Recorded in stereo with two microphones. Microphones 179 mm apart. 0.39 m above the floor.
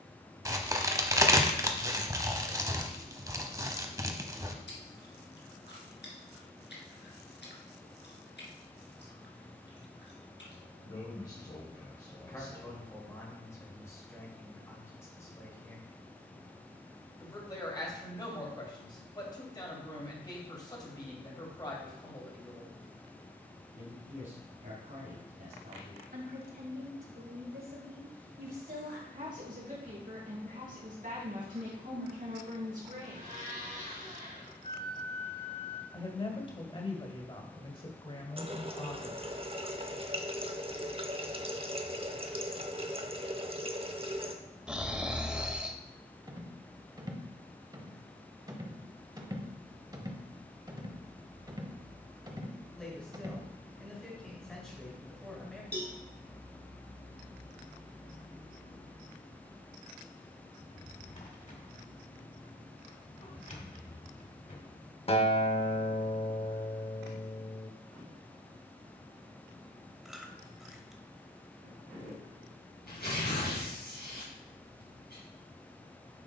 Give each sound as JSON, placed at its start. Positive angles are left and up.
{"t": 0.5, "sound": "a crack", "side_deg": -20, "distance_m": 0.7}
{"t": 4.7, "sound": "chewing", "side_deg": 80, "distance_m": 2.5}
{"t": 10.8, "sound": "a man speaking", "side_deg": 50, "distance_m": 1.7}
{"t": 12.2, "sound": "a man speaking", "side_deg": 15, "distance_m": 1.9}
{"t": 17.2, "sound": "a man speaking", "side_deg": 25, "distance_m": 2.5}
{"t": 23.7, "sound": "a man speaking", "side_deg": -60, "distance_m": 2.0}
{"t": 26.1, "sound": "a woman speaking", "side_deg": -60, "distance_m": 2.0}
{"t": 29.1, "sound": "a woman speaking", "side_deg": -50, "distance_m": 3.5}
{"t": 33.0, "sound": "a blender", "side_deg": -55, "distance_m": 4.0}
{"t": 34.6, "sound": "a flute", "side_deg": -55, "distance_m": 1.5}
{"t": 35.9, "sound": "a woman speaking", "side_deg": 30, "distance_m": 1.8}
{"t": 38.4, "sound": "a running tap", "side_deg": -30, "distance_m": 0.6}
{"t": 44.7, "sound": "snoring", "side_deg": -5, "distance_m": 0.8}
{"t": 46.3, "sound": "a rattle", "side_deg": -20, "distance_m": 0.7}
{"t": 52.8, "sound": "a woman speaking", "side_deg": 5, "distance_m": 2.5}
{"t": 55.7, "sound": "a cowbell", "side_deg": -70, "distance_m": 2.0}
{"t": 60.6, "sound": "a drawer", "side_deg": 45, "distance_m": 1.6}
{"t": 65.1, "sound": "a guitar", "side_deg": 35, "distance_m": 0.6}
{"t": 70.0, "sound": "chewing", "side_deg": 0, "distance_m": 0.9}
{"t": 72.8, "sound": "tearing paper", "side_deg": 60, "distance_m": 4.0}